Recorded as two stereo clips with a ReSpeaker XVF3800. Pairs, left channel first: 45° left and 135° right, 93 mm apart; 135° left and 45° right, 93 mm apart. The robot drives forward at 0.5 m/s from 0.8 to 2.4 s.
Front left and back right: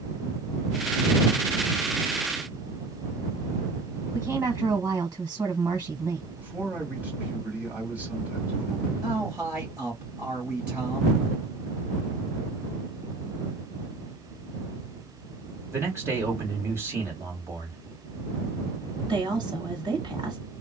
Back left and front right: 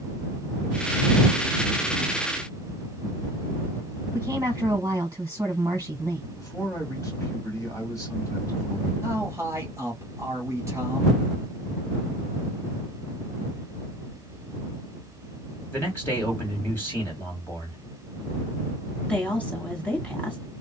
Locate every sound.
4.1 s a woman speaking: 100° right, 1.6 m
6.4 s a man speaking: 165° left, 1.9 m
9.0 s a man speaking: 80° right, 1.7 m
15.7 s a man speaking: 175° right, 1.8 m
19.1 s a woman speaking: 155° right, 1.7 m